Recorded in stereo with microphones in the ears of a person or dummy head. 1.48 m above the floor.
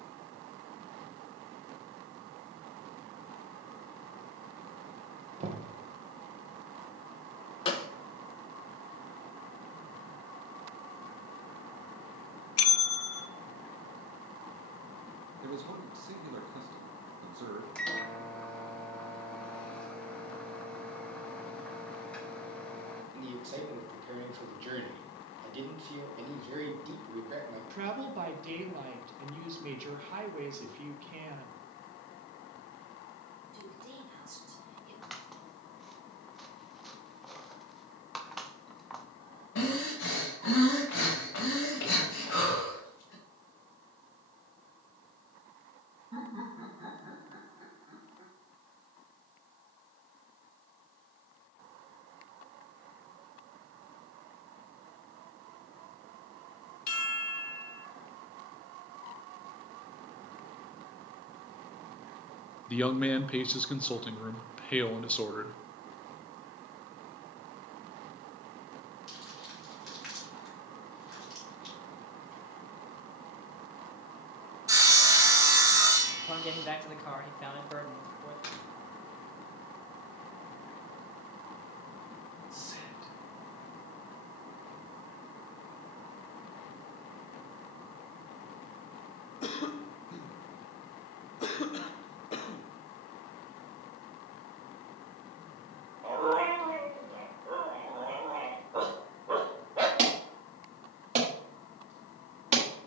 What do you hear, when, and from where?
5.4 s knocking: 35° right (ahead or behind), 1.0 m
7.7 s a gunshot: 30° left (ahead or behind), 0.7 m
12.6 s a bell: 80° left, 0.5 m
15.4 s a man speaking: 65° right (ahead or behind), 0.7 m
17.8 s a microwave: 5° left (ahead or behind), 0.8 m
23.1 s a man speaking: 40° right (ahead or behind), 2.5 m
27.7 s a woman speaking: 45° right (ahead or behind), 1.5 m
33.5 s a woman speaking: 50° right (ahead or behind), 5 m
35.0 s scissors: centre (ahead or behind), 0.6 m
39.5 s breathing: 70° left (ahead or behind), 3 m
46.1 s laughter: 30° right (ahead or behind), 3 m
56.9 s a chime: 40° left (ahead or behind), 1.0 m
62.7 s a man speaking: 5° left (ahead or behind), 0.5 m
69.1 s crumpling: centre (ahead or behind), 4 m
74.7 s sawing: 15° right (ahead or behind), 0.9 m
76.3 s a man speaking: 10° left (ahead or behind), 1.2 m
78.4 s snoring: 55° left (ahead or behind), 1.7 m
82.5 s whispering: 20° left (ahead or behind), 4.5 m
89.4 s a cough: 30° left (ahead or behind), 0.5 m
96.0 s a dog barking: 35° right (ahead or behind), 2 m
100.0 s an alarm: 40° right (ahead or behind), 1.8 m